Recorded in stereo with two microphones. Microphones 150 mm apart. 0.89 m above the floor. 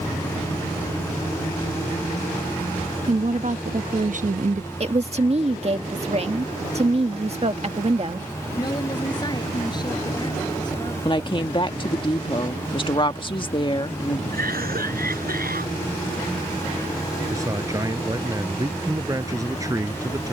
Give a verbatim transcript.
And what about the Declaration of Independence? It was to me you gave this ring. To me you spoke at the window. No one was inside when I showed you. When I came back to the depot, Mister Roberts was there. I saw a giant white man leap from the branches of a tree to the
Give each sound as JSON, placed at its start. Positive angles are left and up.
{"t": 3.1, "sound": "a woman speaking", "side_deg": -60}
{"t": 4.8, "sound": "a woman speaking", "side_deg": -45}
{"t": 8.6, "sound": "a woman speaking", "side_deg": 30}
{"t": 11.1, "sound": "a woman speaking", "side_deg": 35}
{"t": 14.3, "sound": "a cough", "side_deg": -85}
{"t": 17.3, "sound": "a man speaking", "side_deg": -20}